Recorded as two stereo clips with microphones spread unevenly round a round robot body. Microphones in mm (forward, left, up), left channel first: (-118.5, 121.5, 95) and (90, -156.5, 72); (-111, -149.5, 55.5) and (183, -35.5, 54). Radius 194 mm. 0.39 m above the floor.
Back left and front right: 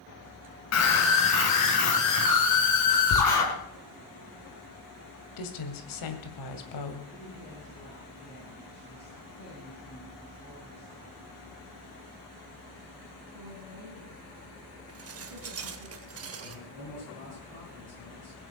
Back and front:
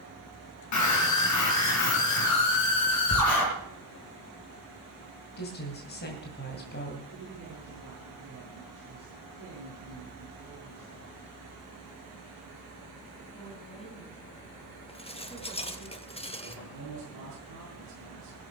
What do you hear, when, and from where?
0.7 s a scream: 170° left, 2.5 m; by 3.4 s 160° left, 4.5 m
3.1 s writing: 90° left, 0.7 m
5.4 s a woman speaking: 140° left, 2.5 m
7.1 s a woman speaking: 55° left, 5 m
13.3 s a woman speaking: 90° right, 3.5 m
14.9 s dishes clattering: 90° right, 1.3 m
16.4 s a man speaking: 60° left, 9.5 m